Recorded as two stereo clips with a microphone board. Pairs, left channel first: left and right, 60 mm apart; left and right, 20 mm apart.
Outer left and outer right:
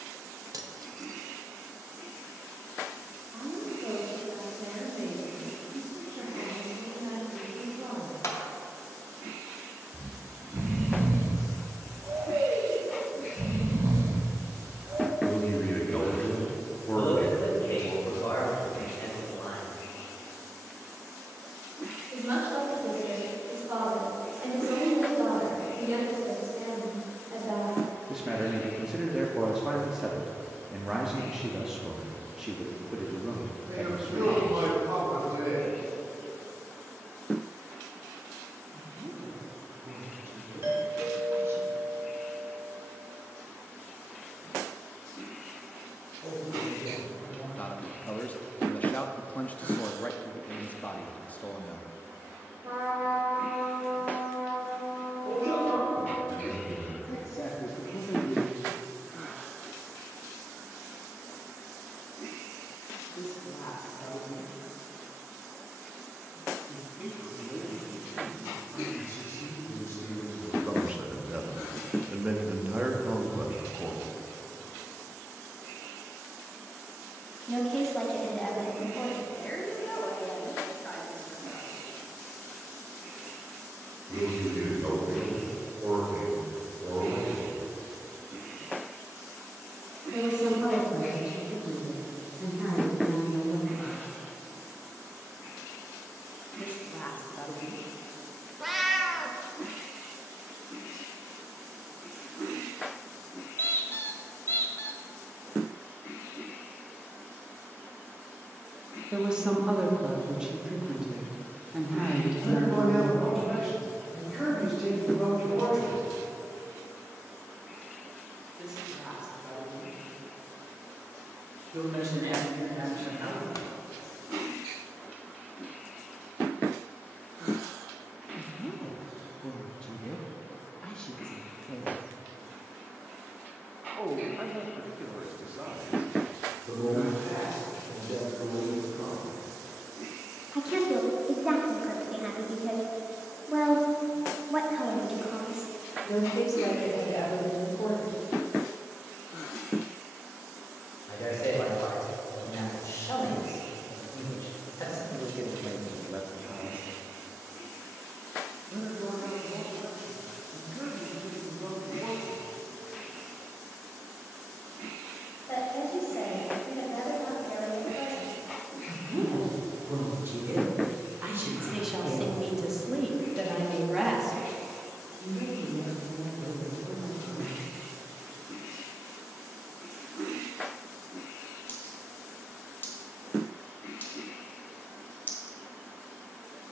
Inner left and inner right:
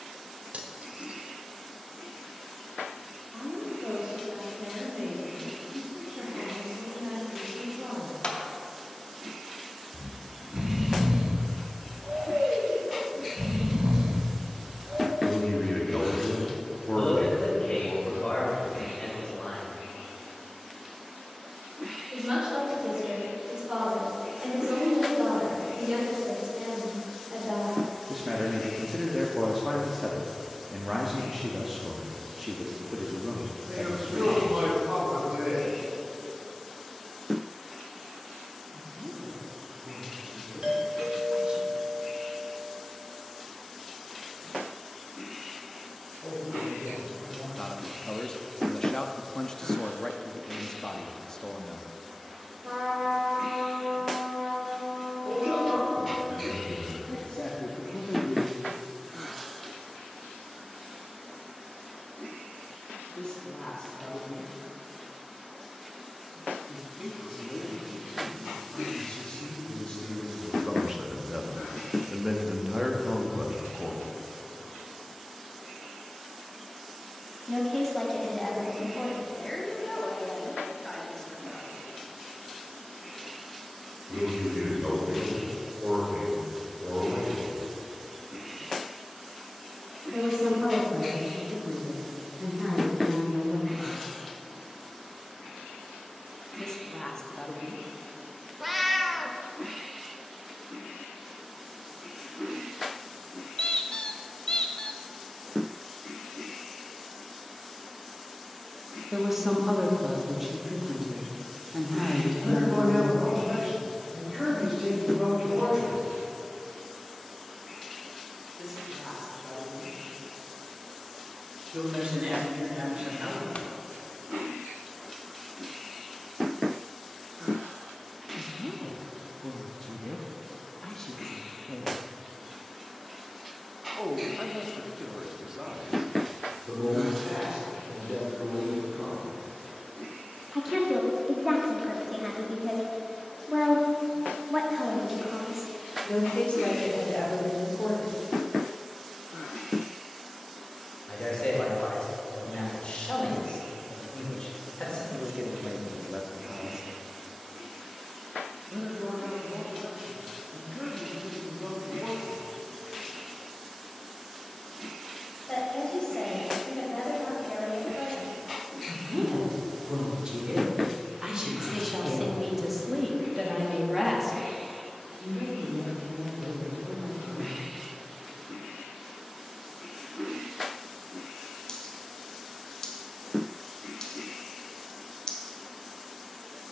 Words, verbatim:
I'm approaching my fan base. Please picture hanging from the back seat as well. Will you read acknowledgement or Below this click, the table requires you to pay attention to language. His much loved sister, his father, and his own little daughter, the youngest of his family, had died. This matter may be considered therefore as finally settled, and rising as Shiva spoke, Shiva quitted the room, I am heading straight still to on his my chamber. proper way. Doctor of Colors, with a shout, he plunged his sword right through the woman's body and stole a note. This last tells me his papers related to you succeeded in stealing Somerset and Devon, and made an entire conquest of Cornwall. No case like it had ever been reported. There you go again, cried Mister Darcy. Will you read acknowledgement, or opinion, or election? There was some other place I should have read it, and had it been on my way. This last tells me there was some other club which he frequented, and had it been on my way. And Kirby's taking you out to Orchard. This last tells me You'll miss an afternoon after supper. Well, Judith, I should say hey. Oh, I have particulars besides. The moment passed, and death delayed her coming. I can't feel exactly perfectly happy because, well, what color would you call this? No case like it had ever been reported. I dare say likewise that an act of shelling us in English had simply given way to a lesser cause. Men are going out to vote election, and Kirby's taking you out to Orchard. But as you say, we had better not bury the present. Well, Judith, I should say shall sing me to sleep, that I may rest. You make me want to get up early one more time.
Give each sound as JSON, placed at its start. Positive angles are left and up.
{"t": 0.5, "sound": "cutlery clinking", "side_deg": -80, "distance_m": 0.7}
{"t": 3.3, "sound": "a woman speaking", "side_deg": -55, "distance_m": 1.2}
{"t": 8.2, "sound": "a clap", "side_deg": 55, "distance_m": 0.9}
{"t": 9.9, "sound": "snoring", "side_deg": -50, "distance_m": 0.8}
{"t": 15.2, "sound": "a man speaking", "side_deg": 25, "distance_m": 1.2}
{"t": 16.9, "sound": "a man speaking", "side_deg": 55, "distance_m": 2.5}
{"t": 22.1, "sound": "a woman speaking", "side_deg": -40, "distance_m": 2.5}
{"t": 28.1, "sound": "a man speaking", "side_deg": -5, "distance_m": 0.7}
{"t": 33.7, "sound": "a man speaking", "side_deg": -60, "distance_m": 2.5}
{"t": 38.7, "sound": "a woman speaking", "side_deg": -40, "distance_m": 1.2}
{"t": 40.6, "sound": "a doorbell", "side_deg": -45, "distance_m": 1.7}
{"t": 46.2, "sound": "a man speaking", "side_deg": -55, "distance_m": 1.9}
{"t": 47.6, "sound": "a man speaking", "side_deg": 30, "distance_m": 0.5}
{"t": 52.6, "sound": "a trumpet", "side_deg": -60, "distance_m": 2.5}
{"t": 55.2, "sound": "a man speaking", "side_deg": -55, "distance_m": 1.9}
{"t": 57.1, "sound": "a man speaking", "side_deg": 50, "distance_m": 0.8}
{"t": 63.1, "sound": "a woman speaking", "side_deg": 50, "distance_m": 1.2}
{"t": 66.7, "sound": "a man speaking", "side_deg": -25, "distance_m": 1.1}
{"t": 69.0, "sound": "a man speaking", "side_deg": 40, "distance_m": 1.8}
{"t": 70.7, "sound": "a man speaking", "side_deg": -20, "distance_m": 0.8}
{"t": 77.5, "sound": "a woman speaking", "side_deg": 10, "distance_m": 1.7}
{"t": 79.4, "sound": "a woman speaking", "side_deg": 25, "distance_m": 1.3}
{"t": 84.1, "sound": "a man speaking", "side_deg": -35, "distance_m": 2.0}
{"t": 90.1, "sound": "a woman speaking", "side_deg": -30, "distance_m": 2.5}
{"t": 96.6, "sound": "a woman speaking", "side_deg": 30, "distance_m": 0.8}
{"t": 98.6, "sound": "a cat meowing", "side_deg": -5, "distance_m": 0.7}
{"t": 103.6, "sound": "a squeak", "side_deg": 40, "distance_m": 0.6}
{"t": 109.1, "sound": "a woman speaking", "side_deg": -10, "distance_m": 1.0}
{"t": 112.4, "sound": "a man speaking", "side_deg": -5, "distance_m": 3.0}
{"t": 118.6, "sound": "a woman speaking", "side_deg": -15, "distance_m": 1.8}
{"t": 121.7, "sound": "a man speaking", "side_deg": -70, "distance_m": 2.5}
{"t": 123.5, "sound": "a pop", "side_deg": 75, "distance_m": 0.6}
{"t": 128.4, "sound": "a woman speaking", "side_deg": 20, "distance_m": 0.6}
{"t": 134.0, "sound": "a man speaking", "side_deg": -25, "distance_m": 0.8}
{"t": 136.7, "sound": "a man speaking", "side_deg": -60, "distance_m": 2.0}
{"t": 140.5, "sound": "a woman speaking", "side_deg": -10, "distance_m": 0.9}
{"t": 146.1, "sound": "a woman speaking", "side_deg": 65, "distance_m": 1.4}
{"t": 151.1, "sound": "a man speaking", "side_deg": 60, "distance_m": 2.0}
{"t": 155.1, "sound": "a man speaking", "side_deg": -25, "distance_m": 0.9}
{"t": 158.7, "sound": "a man speaking", "side_deg": -20, "distance_m": 1.1}
{"t": 165.5, "sound": "a woman speaking", "side_deg": 50, "distance_m": 3.0}
{"t": 168.9, "sound": "a woman speaking", "side_deg": -40, "distance_m": 1.8}
{"t": 171.7, "sound": "a woman speaking", "side_deg": -5, "distance_m": 1.2}
{"t": 175.2, "sound": "a woman speaking", "side_deg": -35, "distance_m": 2.5}
{"t": 181.7, "sound": "a dropped coin", "side_deg": 30, "distance_m": 1.3}